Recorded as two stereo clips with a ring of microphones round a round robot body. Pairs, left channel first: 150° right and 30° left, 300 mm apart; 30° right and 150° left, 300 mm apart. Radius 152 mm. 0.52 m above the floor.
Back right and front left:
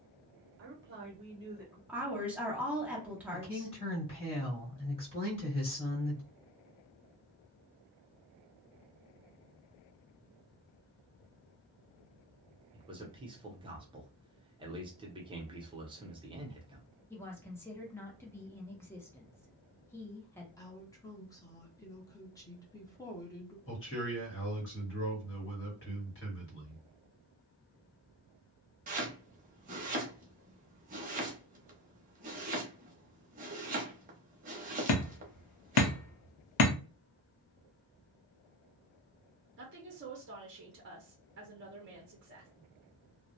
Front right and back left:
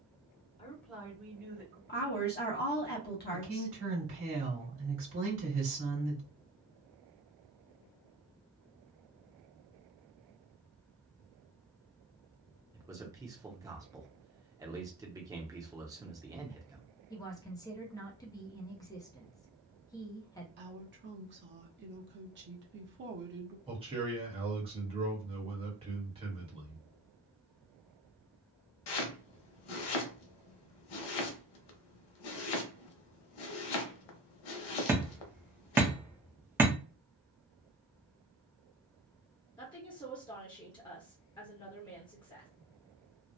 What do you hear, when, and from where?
0.6 s a woman speaking: 30° left, 0.8 m; by 1.8 s 115° left, 1.1 m
1.9 s a woman speaking: 50° right, 1.1 m
3.3 s a woman speaking: 145° left, 1.6 m
12.7 s a man speaking: 85° left, 0.7 m
17.1 s a woman speaking: 85° right, 0.6 m
20.6 s a woman speaking: 140° left, 0.8 m
23.7 s a man speaking: 150° right, 1.3 m
28.9 s chopping: 35° right, 0.7 m
34.9 s hammering: 130° right, 0.6 m
39.6 s a woman speaking: 35° left, 0.7 m